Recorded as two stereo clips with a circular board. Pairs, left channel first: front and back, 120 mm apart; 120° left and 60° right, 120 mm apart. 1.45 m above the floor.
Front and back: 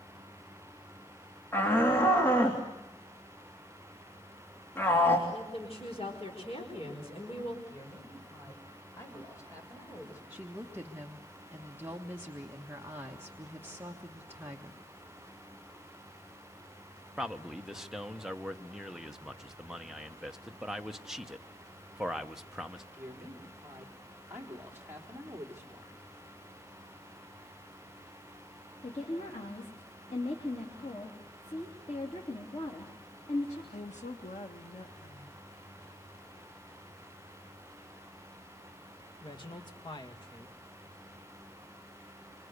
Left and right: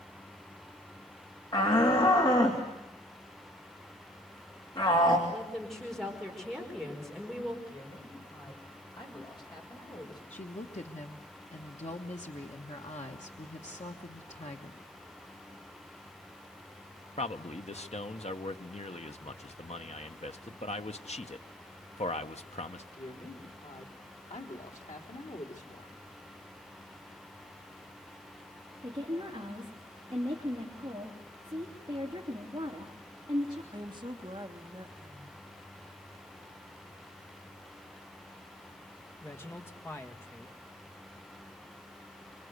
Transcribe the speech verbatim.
Let them choose out their champions, and we will... I lost half my head. She looked at him, and the dull misery in her eyes would have softened the tiger. Probably the stones are worth nearly as much as the money I invested, but I was cheated, for I was promised... I lost half an hour this morning. Forget your eyes, and making that hole, see, they are dripping with water, and the chicken... I am so glad we met. Reginald's quietly.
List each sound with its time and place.
1.5 s a shout: 70° left, 3 m
5.3 s a woman speaking: 35° left, 4.5 m
7.7 s a man speaking: 65° left, 6 m
10.3 s a woman speaking: 110° left, 1.4 m
17.2 s a man speaking: 95° left, 0.9 m
22.9 s a man speaking: 110° left, 3 m
28.8 s a woman speaking: 10° right, 3 m
33.7 s a woman speaking: 10° right, 1.6 m
39.2 s a man speaking: 50° left, 1.6 m